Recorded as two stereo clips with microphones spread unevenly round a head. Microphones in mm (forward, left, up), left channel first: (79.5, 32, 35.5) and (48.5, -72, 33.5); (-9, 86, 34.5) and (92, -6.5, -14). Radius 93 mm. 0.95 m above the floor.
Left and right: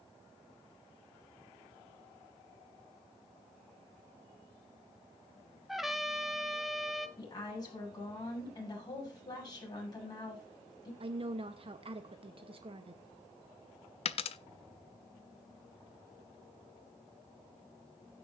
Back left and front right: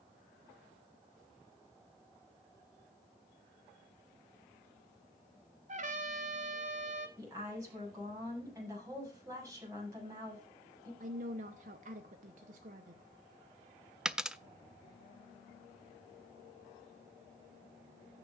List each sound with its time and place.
5.7 s a trumpet: 20° right, 1.3 m
7.2 s a woman speaking: 25° left, 7.5 m
11.0 s a woman speaking: 70° right, 0.8 m
14.1 s a dropped coin: 55° left, 0.5 m